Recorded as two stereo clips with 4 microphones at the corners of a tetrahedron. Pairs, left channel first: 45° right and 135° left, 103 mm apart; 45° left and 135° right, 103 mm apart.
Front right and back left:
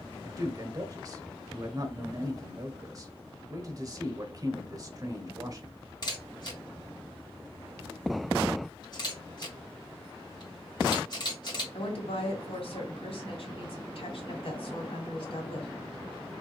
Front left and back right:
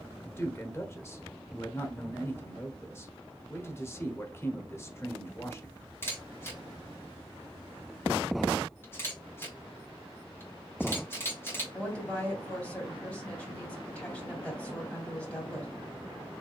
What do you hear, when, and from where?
0.2 s a man speaking: 100° left, 1.1 m
6.0 s a camera shutter: 15° right, 2 m
11.7 s a woman speaking: 30° right, 2 m